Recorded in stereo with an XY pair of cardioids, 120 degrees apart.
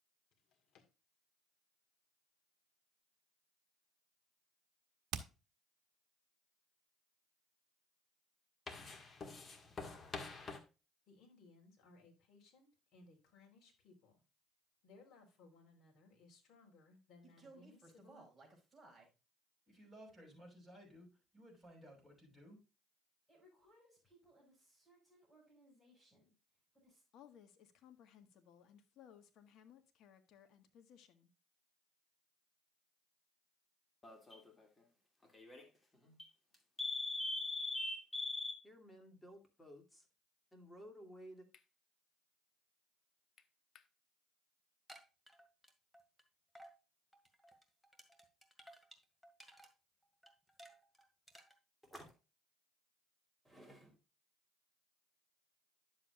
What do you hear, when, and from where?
0.3 s a drawer: 70° left, 1.7 m
5.1 s hammering: 65° right, 1.1 m
8.7 s writing: 30° left, 1.7 m
11.1 s a woman speaking: 60° left, 4 m
17.2 s a man speaking: 15° right, 5 m
19.7 s a man speaking: straight ahead, 6.5 m
23.3 s a woman speaking: 10° left, 6 m
27.1 s a woman speaking: 65° left, 1.5 m
34.0 s an alarm: 20° left, 2.5 m
38.6 s a woman speaking: 15° left, 2.5 m
41.5 s cutlery clinking: 45° left, 0.9 m
44.9 s a chime: 5° left, 1.9 m
51.8 s a splash: 5° left, 3 m
53.5 s a drawer: straight ahead, 2.5 m